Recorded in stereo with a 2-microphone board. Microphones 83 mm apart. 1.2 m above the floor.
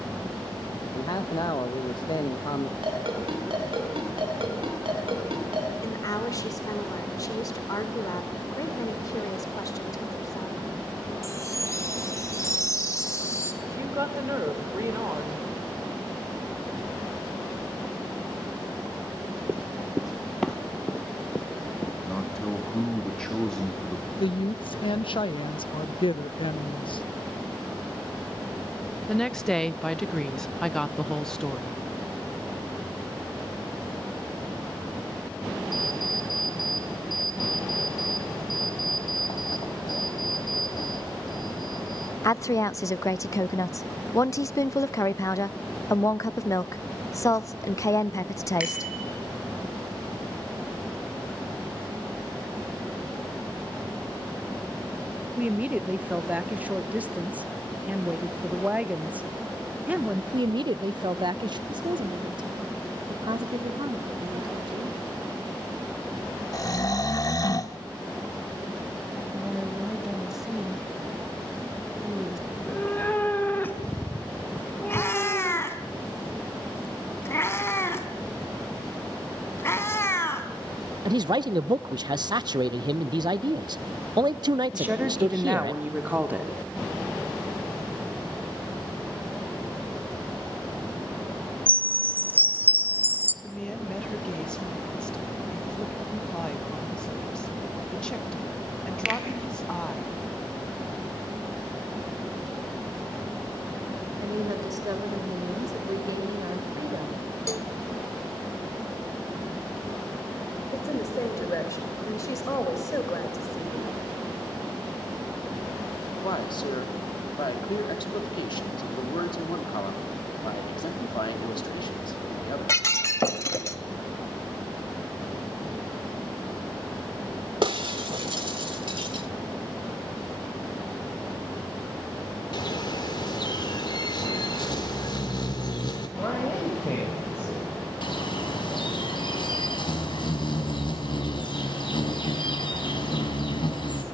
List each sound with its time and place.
0.9 s a man speaking: 60° left (ahead or behind), 1.0 m
2.8 s a ringtone: 75° right (ahead or behind), 10 m
5.8 s a woman speaking: 45° left (ahead or behind), 4.5 m
11.2 s a chime: 35° left (ahead or behind), 3 m
13.6 s a woman speaking: 35° right (ahead or behind), 4 m
19.5 s running footsteps: 25° right (ahead or behind), 1.3 m; by 21.9 s 25° left (ahead or behind), 3.5 m
22.1 s a man speaking: 10° left (ahead or behind), 1.9 m
24.2 s a woman speaking: 75° left (ahead or behind), 0.6 m
29.1 s a woman speaking: 5° left (ahead or behind), 0.7 m
35.7 s an alarm clock: 55° left (ahead or behind), 4 m
42.2 s a woman speaking: 35° left (ahead or behind), 0.5 m
48.6 s a bicycle bell: 15° right (ahead or behind), 7 m
55.4 s a woman speaking: 15° right (ahead or behind), 1.2 m
60.3 s a woman speaking: 60° right (ahead or behind), 0.6 m
61.7 s a woman speaking: 65° right (ahead or behind), 3 m
66.5 s snoring: 45° left (ahead or behind), 1.3 m
69.3 s a woman speaking: 5° right (ahead or behind), 2.5 m
72.5 s a cat meowing: 20° left (ahead or behind), 2.5 m
74.9 s a cat meowing: 30° left (ahead or behind), 3 m
81.0 s a man speaking: 55° right (ahead or behind), 0.7 m
84.7 s a woman speaking: 20° right (ahead or behind), 4 m
91.7 s a chime: 20° right (ahead or behind), 0.8 m
93.4 s a woman speaking: 10° left (ahead or behind), 1.8 m
99.0 s a finger snap: 10° right (ahead or behind), 5.5 m
104.2 s a woman speaking: 45° right (ahead or behind), 5 m
107.5 s a cowbell: 35° left (ahead or behind), 0.6 m
110.7 s a woman speaking: 35° left (ahead or behind), 5 m
116.2 s a man speaking: 65° left (ahead or behind), 3 m
122.7 s breaking glass: 35° left (ahead or behind), 1.8 m
127.6 s breaking glass: 75° right (ahead or behind), 1.9 m
132.5 s a bird: 60° left (ahead or behind), 3.5 m
136.2 s a man speaking: 25° left (ahead or behind), 8 m
138.0 s a bird: 65° left (ahead or behind), 5 m